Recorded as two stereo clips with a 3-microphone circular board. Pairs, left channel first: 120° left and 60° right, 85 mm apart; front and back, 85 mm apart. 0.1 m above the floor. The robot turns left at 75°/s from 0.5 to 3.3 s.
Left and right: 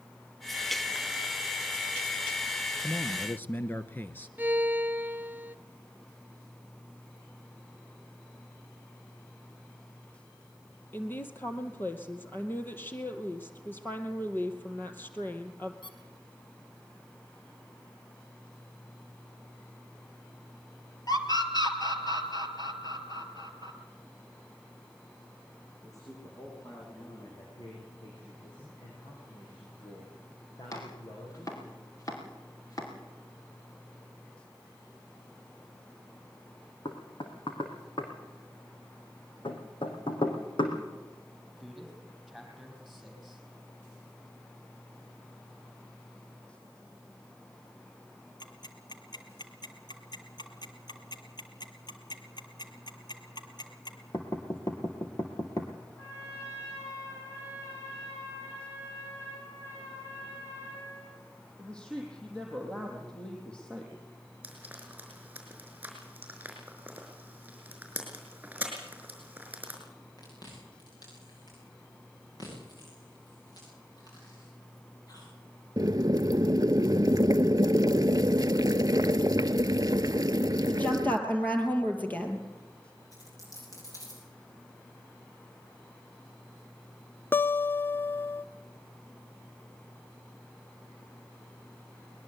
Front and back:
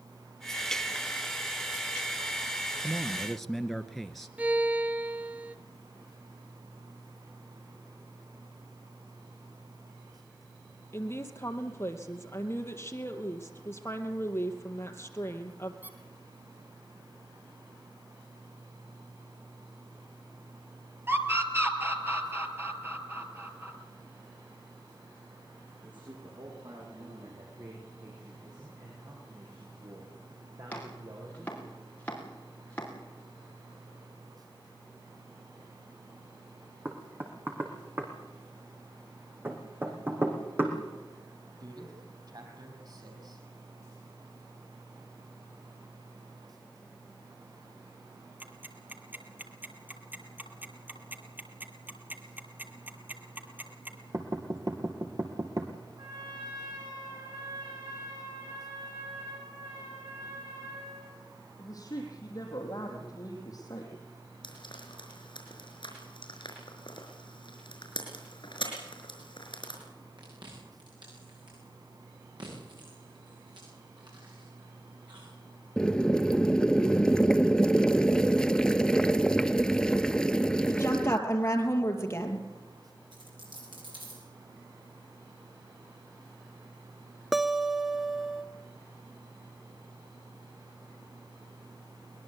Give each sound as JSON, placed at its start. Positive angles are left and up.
{"t": 2.8, "sound": "a man speaking", "azimuth_deg": 120, "distance_m": 1.2}
{"t": 4.4, "sound": "a violin", "azimuth_deg": -115, "distance_m": 0.7}
{"t": 10.9, "sound": "a woman speaking", "azimuth_deg": 55, "distance_m": 2.5}
{"t": 15.8, "sound": "a squeak", "azimuth_deg": 115, "distance_m": 2.5}
{"t": 21.1, "sound": "a scream", "azimuth_deg": 125, "distance_m": 2.5}
{"t": 25.8, "sound": "a man speaking", "azimuth_deg": 165, "distance_m": 7.5}
{"t": 27.5, "sound": "a man speaking", "azimuth_deg": 150, "distance_m": 6.0}
{"t": 30.7, "sound": "chopping", "azimuth_deg": 70, "distance_m": 5.0}
{"t": 36.9, "sound": "knocking", "azimuth_deg": 115, "distance_m": 3.5}
{"t": 41.6, "sound": "a man speaking", "azimuth_deg": -150, "distance_m": 4.0}
{"t": 48.4, "sound": "ticking", "azimuth_deg": 115, "distance_m": 1.9}
{"t": 54.1, "sound": "knocking", "azimuth_deg": 150, "distance_m": 2.5}
{"t": 56.0, "sound": "a trumpet", "azimuth_deg": 170, "distance_m": 9.0}
{"t": 61.6, "sound": "a woman speaking", "azimuth_deg": 40, "distance_m": 3.5}
{"t": 64.4, "sound": "frying", "azimuth_deg": 10, "distance_m": 5.0}
{"t": 70.2, "sound": "chewing", "azimuth_deg": 160, "distance_m": 9.5}
{"t": 75.8, "sound": "boiling", "azimuth_deg": -80, "distance_m": 0.7}
{"t": 80.7, "sound": "a woman speaking", "azimuth_deg": 55, "distance_m": 3.0}
{"t": 83.1, "sound": "a dropped coin", "azimuth_deg": 165, "distance_m": 9.5}
{"t": 87.3, "sound": "a guitar", "azimuth_deg": 90, "distance_m": 0.6}